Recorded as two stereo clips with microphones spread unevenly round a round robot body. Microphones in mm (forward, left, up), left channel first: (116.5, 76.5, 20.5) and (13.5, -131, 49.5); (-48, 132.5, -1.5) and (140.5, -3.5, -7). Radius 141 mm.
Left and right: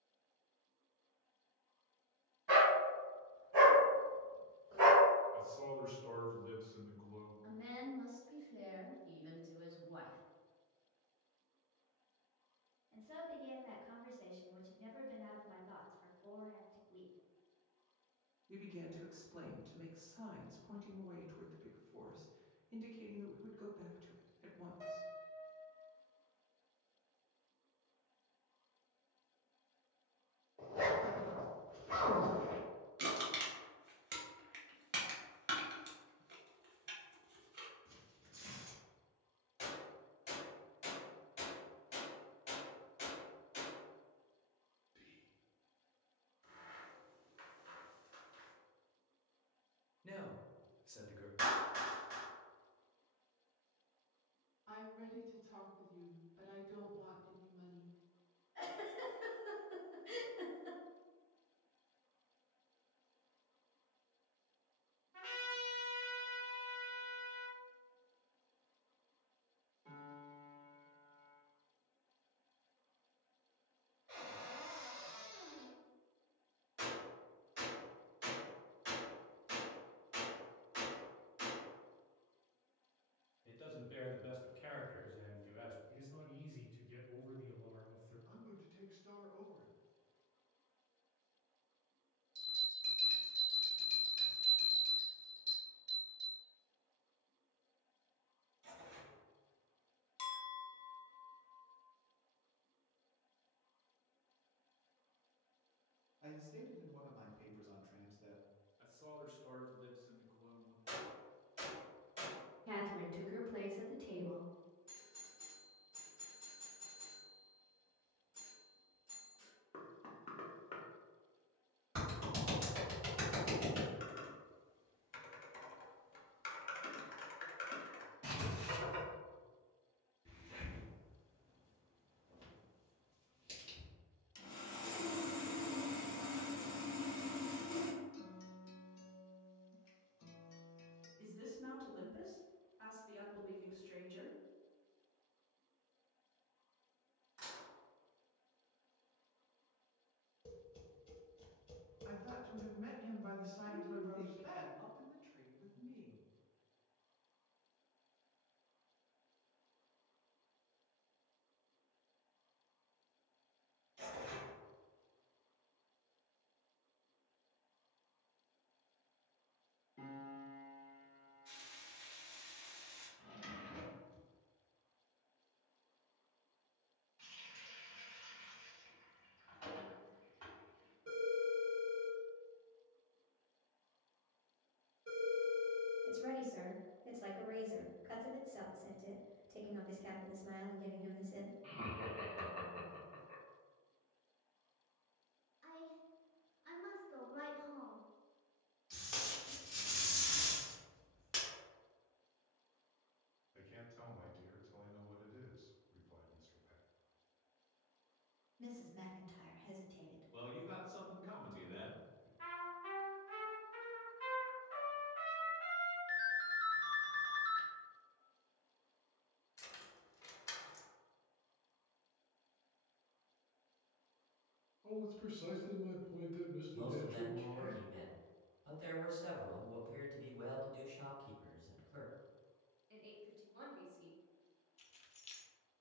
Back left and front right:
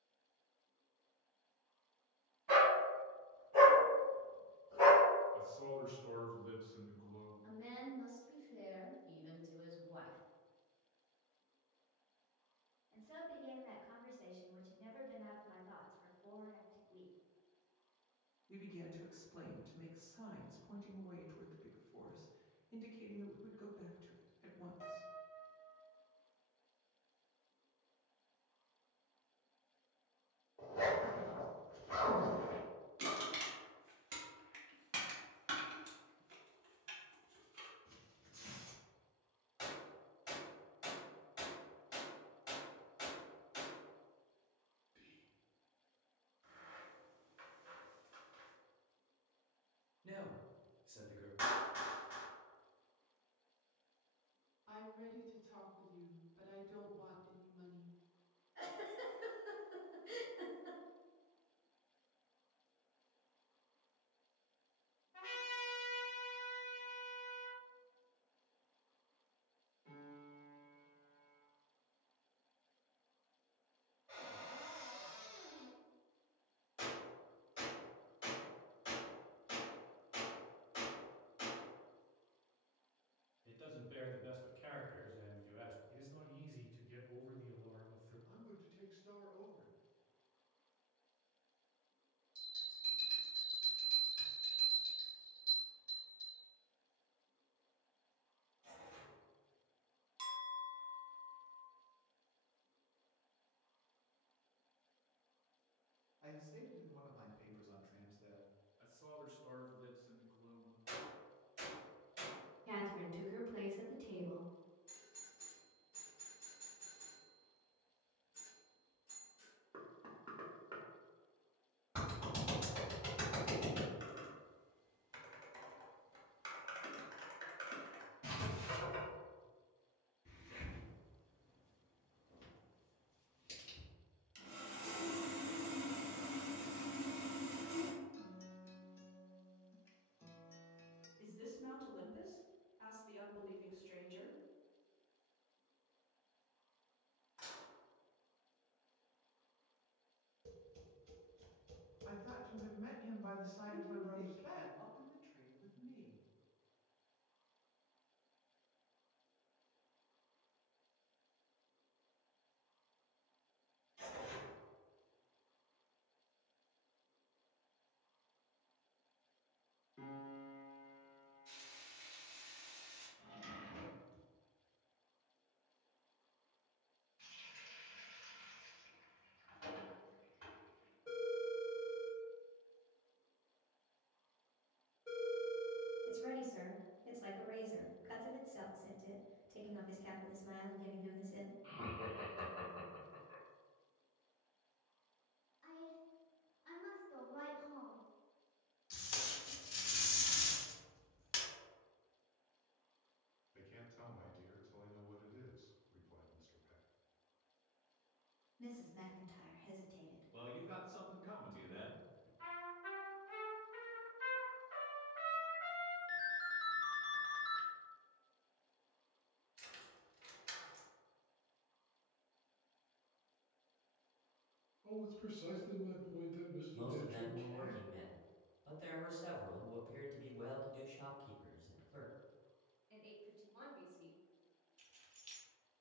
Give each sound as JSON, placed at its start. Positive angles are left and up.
{"t": 2.5, "sound": "a dog barking", "azimuth_deg": -90, "distance_m": 1.6}
{"t": 5.3, "sound": "a man speaking", "azimuth_deg": -70, "distance_m": 1.2}
{"t": 7.4, "sound": "a woman speaking", "azimuth_deg": -115, "distance_m": 1.5}
{"t": 12.9, "sound": "a woman speaking", "azimuth_deg": -90, "distance_m": 1.2}
{"t": 18.5, "sound": "a woman speaking", "azimuth_deg": -145, "distance_m": 1.1}
{"t": 24.8, "sound": "a piano", "azimuth_deg": 165, "distance_m": 0.5}
{"t": 30.6, "sound": "a zipper", "azimuth_deg": -145, "distance_m": 1.4}
{"t": 33.0, "sound": "crushing", "azimuth_deg": -75, "distance_m": 0.6}
{"t": 37.9, "sound": "tearing paper", "azimuth_deg": -85, "distance_m": 1.0}
{"t": 39.6, "sound": "a gunshot", "azimuth_deg": 80, "distance_m": 1.1}
{"t": 45.0, "sound": "whispering", "azimuth_deg": -45, "distance_m": 1.0}
{"t": 46.4, "sound": "a crack", "azimuth_deg": -70, "distance_m": 1.0}
{"t": 50.0, "sound": "a man speaking", "azimuth_deg": -5, "distance_m": 0.8}
{"t": 51.4, "sound": "a clap", "azimuth_deg": -105, "distance_m": 0.9}
{"t": 54.7, "sound": "a woman speaking", "azimuth_deg": -95, "distance_m": 1.8}
{"t": 58.5, "sound": "a giggle", "azimuth_deg": -80, "distance_m": 1.7}
{"t": 65.1, "sound": "a trumpet", "azimuth_deg": -155, "distance_m": 1.0}
{"t": 69.8, "sound": "a piano", "azimuth_deg": -60, "distance_m": 1.6}
{"t": 74.1, "sound": "a cupboard door", "azimuth_deg": -110, "distance_m": 1.6}
{"t": 76.8, "sound": "a gunshot", "azimuth_deg": -150, "distance_m": 1.1}
{"t": 83.5, "sound": "a man speaking", "azimuth_deg": 25, "distance_m": 0.8}
{"t": 85.9, "sound": "a man speaking", "azimuth_deg": -90, "distance_m": 2.0}
{"t": 88.2, "sound": "a man speaking", "azimuth_deg": -85, "distance_m": 0.8}
{"t": 92.3, "sound": "a bell", "azimuth_deg": -70, "distance_m": 1.1}
{"t": 98.6, "sound": "tearing paper", "azimuth_deg": -85, "distance_m": 0.6}
{"t": 100.2, "sound": "a clink", "azimuth_deg": 20, "distance_m": 0.6}
{"t": 106.2, "sound": "a man speaking", "azimuth_deg": -70, "distance_m": 1.0}
{"t": 108.8, "sound": "a man speaking", "azimuth_deg": -45, "distance_m": 1.0}
{"t": 110.9, "sound": "a gunshot", "azimuth_deg": -65, "distance_m": 1.6}
{"t": 112.7, "sound": "a woman speaking", "azimuth_deg": -50, "distance_m": 0.7}
{"t": 114.9, "sound": "a doorbell", "azimuth_deg": -170, "distance_m": 1.1}
{"t": 119.7, "sound": "knocking", "azimuth_deg": 25, "distance_m": 0.6}
{"t": 122.0, "sound": "a clap", "azimuth_deg": -115, "distance_m": 1.4}
{"t": 124.0, "sound": "typing on a keyboard", "azimuth_deg": 30, "distance_m": 0.7}
{"t": 128.2, "sound": "writing", "azimuth_deg": -80, "distance_m": 1.6}
{"t": 130.2, "sound": "a crack", "azimuth_deg": 180, "distance_m": 1.0}
{"t": 134.3, "sound": "sawing", "azimuth_deg": -10, "distance_m": 0.8}
{"t": 138.1, "sound": "a guitar", "azimuth_deg": 65, "distance_m": 0.5}
{"t": 141.2, "sound": "a woman speaking", "azimuth_deg": -95, "distance_m": 1.9}
{"t": 147.4, "sound": "dishes clattering", "azimuth_deg": -120, "distance_m": 1.2}
{"t": 150.4, "sound": "tapping", "azimuth_deg": -5, "distance_m": 0.7}
{"t": 152.1, "sound": "a woman speaking", "azimuth_deg": -105, "distance_m": 1.7}
{"t": 153.7, "sound": "a woman speaking", "azimuth_deg": -160, "distance_m": 1.2}
{"t": 164.0, "sound": "tearing paper", "azimuth_deg": -75, "distance_m": 0.8}
{"t": 170.0, "sound": "a piano", "azimuth_deg": 80, "distance_m": 1.4}
{"t": 171.4, "sound": "frying", "azimuth_deg": -50, "distance_m": 1.7}
{"t": 173.2, "sound": "a drawer", "azimuth_deg": -30, "distance_m": 1.2}
{"t": 177.2, "sound": "a running tap", "azimuth_deg": -100, "distance_m": 1.6}
{"t": 181.1, "sound": "a phone ringing", "azimuth_deg": -130, "distance_m": 1.1}
{"t": 186.0, "sound": "a woman speaking", "azimuth_deg": -80, "distance_m": 1.4}
{"t": 191.6, "sound": "laughter", "azimuth_deg": -75, "distance_m": 0.7}
{"t": 195.6, "sound": "a woman speaking", "azimuth_deg": -120, "distance_m": 0.8}
{"t": 198.9, "sound": "tape being pulled", "azimuth_deg": 150, "distance_m": 0.5}
{"t": 203.5, "sound": "a man speaking", "azimuth_deg": 170, "distance_m": 1.2}
{"t": 208.6, "sound": "a woman speaking", "azimuth_deg": -175, "distance_m": 1.1}
{"t": 210.3, "sound": "a man speaking", "azimuth_deg": -40, "distance_m": 1.0}
{"t": 212.4, "sound": "a trumpet", "azimuth_deg": -95, "distance_m": 1.9}
{"t": 216.1, "sound": "a ringtone", "azimuth_deg": 75, "distance_m": 0.6}
{"t": 219.6, "sound": "keys jangling", "azimuth_deg": -5, "distance_m": 0.7}
{"t": 224.8, "sound": "a man speaking", "azimuth_deg": -30, "distance_m": 0.9}
{"t": 226.7, "sound": "a man speaking", "azimuth_deg": -90, "distance_m": 1.9}
{"t": 232.9, "sound": "a woman speaking", "azimuth_deg": -75, "distance_m": 1.1}
{"t": 234.8, "sound": "keys jangling", "azimuth_deg": 15, "distance_m": 0.5}